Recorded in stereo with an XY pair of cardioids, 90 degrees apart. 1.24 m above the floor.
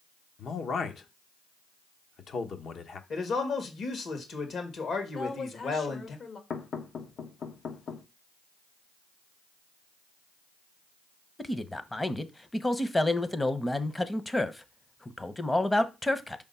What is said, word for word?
I'm all right. I told them what had happened. It is almost useless to attempt to argue no, with these well-intentioned... But he did not mind it, because he fell in with an old man cutting turf, who told him all about turf cutting.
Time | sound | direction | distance
0.4 | a man speaking | 55° left | 1.1 m
3.1 | a man speaking | 60° left | 1.9 m
5.2 | a woman speaking | 55° left | 1.7 m
6.5 | knocking | 65° left | 1.0 m
11.4 | a man speaking | 15° left | 0.9 m